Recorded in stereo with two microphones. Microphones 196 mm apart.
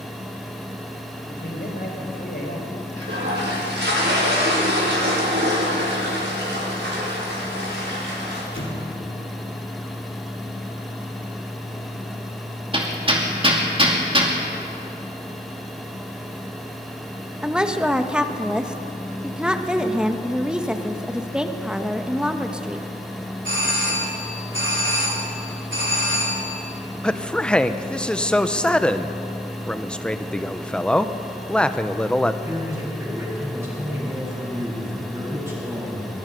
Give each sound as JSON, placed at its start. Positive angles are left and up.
{"t": 1.3, "sound": "a man speaking", "side_deg": 55, "distance_m": 5.0}
{"t": 3.0, "sound": "a toilet flushing", "side_deg": -70, "distance_m": 5.0}
{"t": 8.5, "sound": "an explosion", "side_deg": 75, "distance_m": 3.5}
{"t": 12.7, "sound": "hammering", "side_deg": -25, "distance_m": 2.5}
{"t": 17.4, "sound": "a woman speaking", "side_deg": -5, "distance_m": 1.2}
{"t": 23.4, "sound": "a doorbell", "side_deg": -80, "distance_m": 4.0}
{"t": 27.0, "sound": "a man speaking", "side_deg": 5, "distance_m": 0.9}
{"t": 32.4, "sound": "a man speaking", "side_deg": -10, "distance_m": 9.5}